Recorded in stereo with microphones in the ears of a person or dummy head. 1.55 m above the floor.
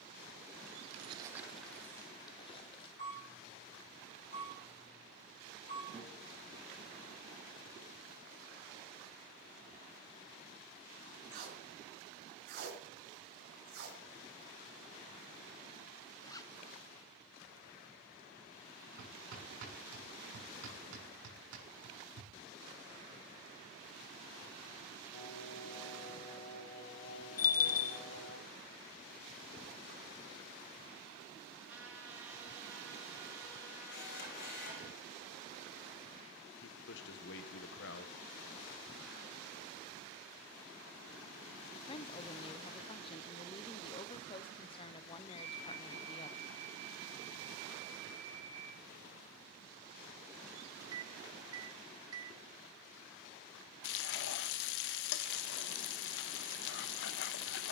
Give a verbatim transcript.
Pushed his way through the crowd. Friends over you have a function in relieving the over-close concern of one marriage partner to the other.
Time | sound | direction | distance
0.9 | keys jangling | 45° right (ahead or behind) | 1.0 m
3.0 | a camera shutter | 35° left (ahead or behind) | 9 m
5.9 | a guitar | 20° right (ahead or behind) | 5.5 m
11.3 | tape being pulled | 60° right (ahead or behind) | 3.5 m
16.2 | a zipper | 15° left (ahead or behind) | 0.5 m
19.0 | hammering | 75° right (ahead or behind) | 6.5 m
25.1 | singing | 35° left (ahead or behind) | 1.6 m
27.4 | a bell | 45° left (ahead or behind) | 0.7 m
31.7 | a trumpet | 15° right (ahead or behind) | 8 m
33.9 | a camera shutter | 55° left (ahead or behind) | 6.5 m
36.6 | a man speaking | 60° left (ahead or behind) | 1.4 m
41.9 | a woman speaking | 25° left (ahead or behind) | 0.9 m
45.3 | a flute | 15° right (ahead or behind) | 3.5 m
50.9 | a microwave | 25° right (ahead or behind) | 1.1 m
53.8 | frying | 60° left (ahead or behind) | 0.6 m